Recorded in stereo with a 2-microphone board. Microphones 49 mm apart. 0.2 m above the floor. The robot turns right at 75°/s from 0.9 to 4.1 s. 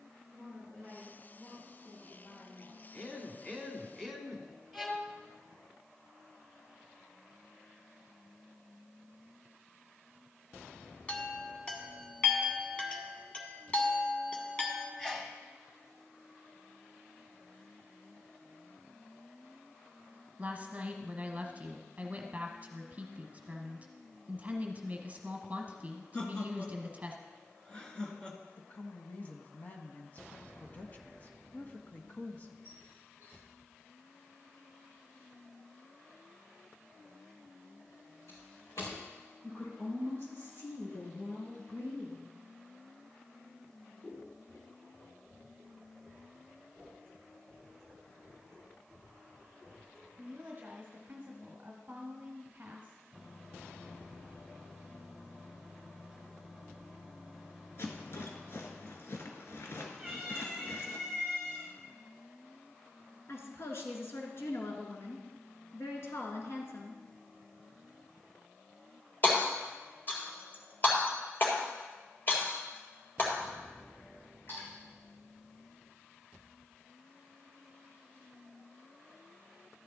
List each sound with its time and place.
0.3 s a woman speaking: 85° right, 5.5 m; by 2.8 s 55° left, 5.5 m
2.9 s a man speaking: 95° left, 1.9 m; by 4.5 s straight behind, 1.9 m
4.7 s a violin: 5° left (ahead or behind), 1.6 m
11.1 s a chime: 25° left (ahead or behind), 1.9 m
15.0 s a sneeze: 10° left (ahead or behind), 1.5 m
20.4 s a woman speaking: 30° right (ahead or behind), 1.4 m
26.1 s laughter: 20° left (ahead or behind), 2.5 m
28.6 s a woman speaking: 35° left (ahead or behind), 1.3 m
32.6 s a squeak: 80° left, 4 m
39.4 s a woman speaking: 50° left (ahead or behind), 4.5 m
44.0 s scissors: 5° left (ahead or behind), 5.5 m
50.2 s a woman speaking: 30° right (ahead or behind), 1.3 m
53.1 s a microwave: 10° right (ahead or behind), 5 m
57.8 s a rattle: 60° left (ahead or behind), 1.6 m
60.0 s a cat meowing: 10° left (ahead or behind), 6 m
63.3 s a woman speaking: 60° left (ahead or behind), 2.5 m
69.2 s hammering: 45° left (ahead or behind), 3.5 m
74.5 s a splash: 45° left (ahead or behind), 6 m